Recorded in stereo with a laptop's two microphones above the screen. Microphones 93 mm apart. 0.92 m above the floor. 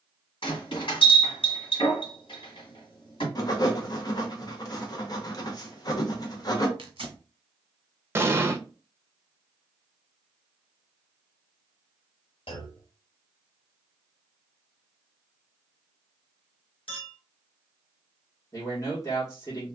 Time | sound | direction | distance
0.4 | a bell | 65° left (ahead or behind) | 1.5 m
3.4 | writing | 45° left (ahead or behind) | 0.7 m
6.8 | tearing paper | 65° right (ahead or behind) | 0.9 m
8.2 | an explosion | 25° right (ahead or behind) | 0.5 m
12.5 | a clunk | 65° left (ahead or behind) | 1.4 m
16.9 | a clink | 70° left (ahead or behind) | 1.6 m
18.5 | a man speaking | 35° left (ahead or behind) | 1.2 m